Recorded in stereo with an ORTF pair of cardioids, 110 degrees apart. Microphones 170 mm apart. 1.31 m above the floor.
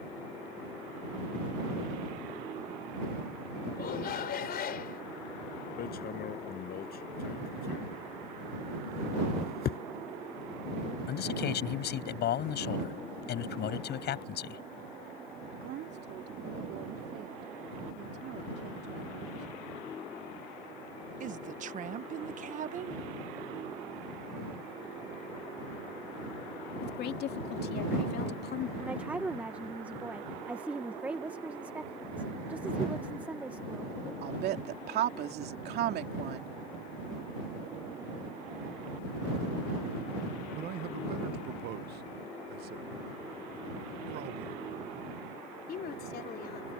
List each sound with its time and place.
3.8 s a shout: 60° left
5.8 s hammering: 65° left
11.1 s a man speaking: 70° left
15.5 s a woman speaking: 70° right
21.2 s a woman speaking: 50° right
26.8 s a woman speaking: 65° left
28.8 s a woman speaking: 10° right
34.2 s a woman speaking: 65° right
40.5 s a man speaking: 65° right
45.7 s a woman speaking: 60° left